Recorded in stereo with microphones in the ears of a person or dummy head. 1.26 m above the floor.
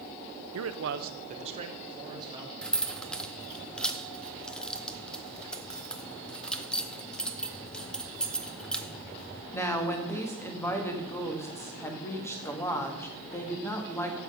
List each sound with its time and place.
0.5 s a man speaking: 75° right (ahead or behind), 0.7 m; by 2.5 s 25° right (ahead or behind), 2.5 m
2.6 s keys jangling: 5° left (ahead or behind), 0.7 m
9.5 s a woman speaking: 15° left (ahead or behind), 1.5 m